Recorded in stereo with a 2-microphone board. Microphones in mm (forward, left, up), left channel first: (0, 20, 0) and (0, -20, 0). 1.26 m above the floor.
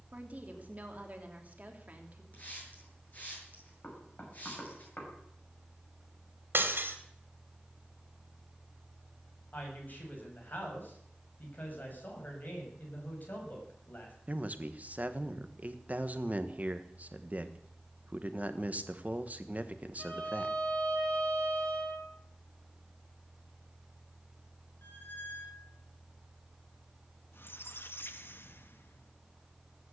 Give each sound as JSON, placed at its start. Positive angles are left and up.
{"t": 0.1, "sound": "a woman speaking", "side_deg": -40, "distance_m": 2.5}
{"t": 2.3, "sound": "a hiss", "side_deg": 40, "distance_m": 9.5}
{"t": 3.8, "sound": "knocking", "side_deg": 40, "distance_m": 5.5}
{"t": 6.5, "sound": "breaking glass", "side_deg": -65, "distance_m": 2.5}
{"t": 9.5, "sound": "a woman speaking", "side_deg": 45, "distance_m": 6.5}
{"t": 14.3, "sound": "a man speaking", "side_deg": -40, "distance_m": 1.4}
{"t": 20.0, "sound": "a violin", "side_deg": 15, "distance_m": 3.5}
{"t": 24.8, "sound": "a squeak", "side_deg": 65, "distance_m": 2.5}
{"t": 27.3, "sound": "a squeak", "side_deg": 65, "distance_m": 1.0}